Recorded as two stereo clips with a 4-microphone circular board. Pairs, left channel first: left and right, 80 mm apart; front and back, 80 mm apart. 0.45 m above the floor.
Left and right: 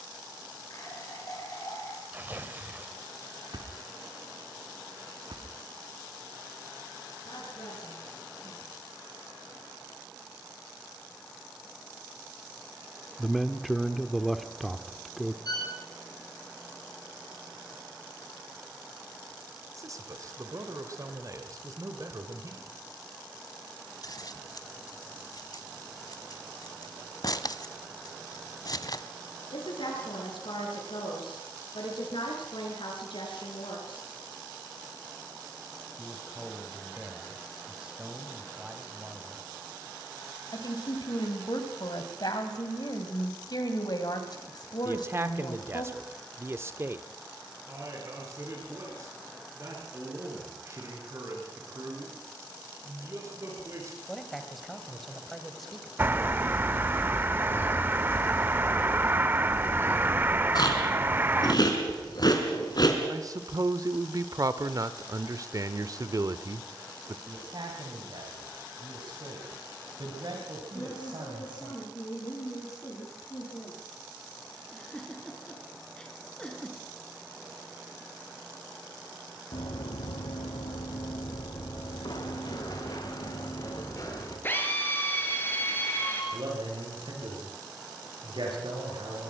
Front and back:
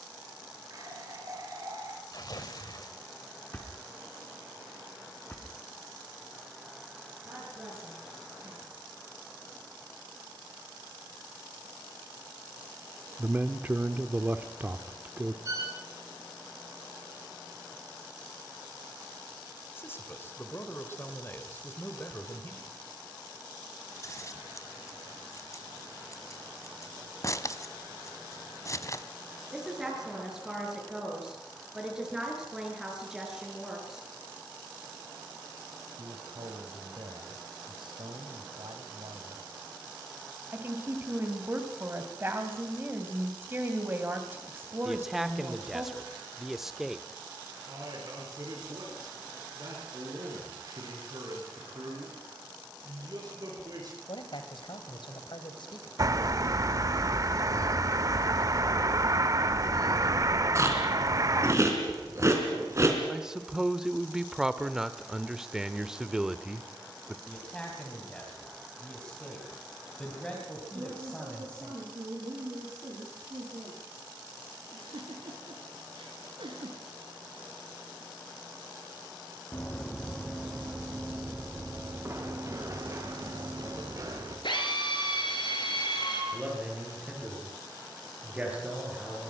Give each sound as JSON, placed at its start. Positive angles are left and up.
{"t": 0.7, "sound": "a running tap", "azimuth_deg": 135, "distance_m": 5.5}
{"t": 2.1, "sound": "tearing paper", "azimuth_deg": -25, "distance_m": 2.0}
{"t": 3.5, "sound": "a drawer", "azimuth_deg": -65, "distance_m": 3.0}
{"t": 7.2, "sound": "a woman speaking", "azimuth_deg": 120, "distance_m": 8.5}
{"t": 13.2, "sound": "a man speaking", "azimuth_deg": 180, "distance_m": 1.0}
{"t": 15.4, "sound": "a violin", "azimuth_deg": 125, "distance_m": 3.5}
{"t": 19.8, "sound": "a man speaking", "azimuth_deg": -55, "distance_m": 2.5}
{"t": 24.0, "sound": "scissors", "azimuth_deg": 50, "distance_m": 0.8}
{"t": 29.5, "sound": "a woman speaking", "azimuth_deg": 95, "distance_m": 6.5}
{"t": 36.0, "sound": "a man speaking", "azimuth_deg": -165, "distance_m": 2.5}
{"t": 40.5, "sound": "a woman speaking", "azimuth_deg": 115, "distance_m": 3.0}
{"t": 44.9, "sound": "a man speaking", "azimuth_deg": -100, "distance_m": 0.8}
{"t": 47.7, "sound": "a man speaking", "azimuth_deg": -140, "distance_m": 6.5}
{"t": 54.1, "sound": "a man speaking", "azimuth_deg": 0, "distance_m": 2.5}
{"t": 56.0, "sound": "a bird", "azimuth_deg": -150, "distance_m": 0.7}
{"t": 60.5, "sound": "chewing", "azimuth_deg": 125, "distance_m": 3.5}
{"t": 63.1, "sound": "a man speaking", "azimuth_deg": -100, "distance_m": 1.0}
{"t": 67.3, "sound": "a man speaking", "azimuth_deg": -75, "distance_m": 3.5}
{"t": 70.7, "sound": "a woman speaking", "azimuth_deg": 140, "distance_m": 9.0}
{"t": 74.7, "sound": "a giggle", "azimuth_deg": 170, "distance_m": 3.0}
{"t": 79.5, "sound": "running footsteps", "azimuth_deg": 65, "distance_m": 2.0}
{"t": 84.4, "sound": "a drill", "azimuth_deg": 25, "distance_m": 3.5}
{"t": 86.3, "sound": "a man speaking", "azimuth_deg": -105, "distance_m": 8.0}